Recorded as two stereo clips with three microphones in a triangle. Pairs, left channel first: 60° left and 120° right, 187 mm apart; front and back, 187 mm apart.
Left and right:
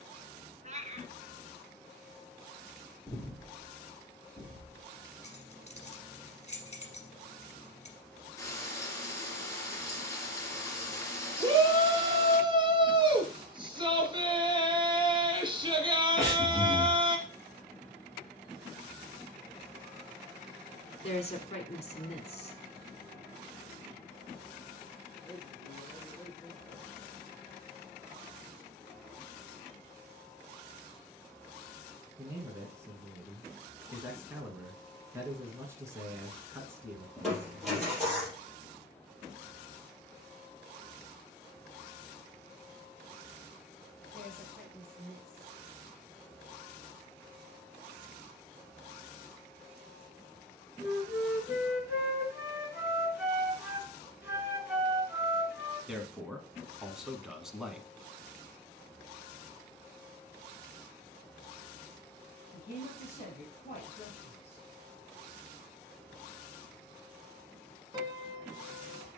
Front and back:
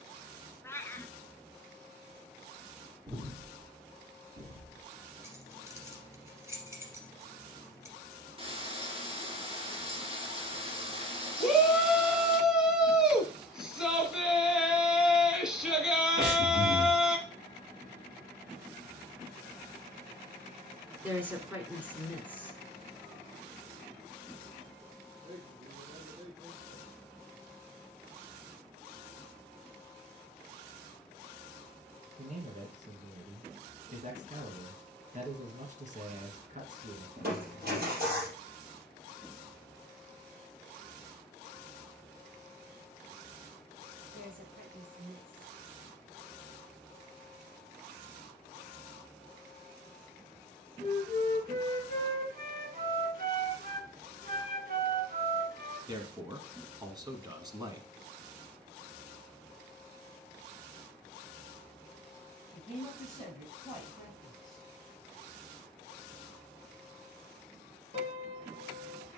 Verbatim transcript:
There's a brightness in this. The name of it, said the lady, is Excalibur. That is as much to say as cut steel. There's a brightness in this. Therefore, also does light. The game of the center quite referenced.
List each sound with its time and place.
0.6 s a cat meowing: 75° right, 0.7 m
3.1 s breathing: 130° left, 3.5 m
5.2 s keys jangling: 105° left, 1.9 m
8.4 s frying: 130° left, 2.5 m
11.4 s a shout: 100° right, 1.4 m
16.2 s breathing: 150° left, 4 m
21.0 s a woman speaking: 105° left, 1.5 m
25.2 s a man speaking: 130° left, 2.5 m
32.2 s a man speaking: 170° left, 2.0 m
37.2 s crushing: 150° left, 4 m
44.1 s a woman speaking: 150° left, 3 m
50.8 s a flute: 165° left, 2.5 m
55.9 s a man speaking: 160° left, 1.1 m
62.5 s a woman speaking: 110° left, 3 m
67.9 s a piano: 165° right, 1.1 m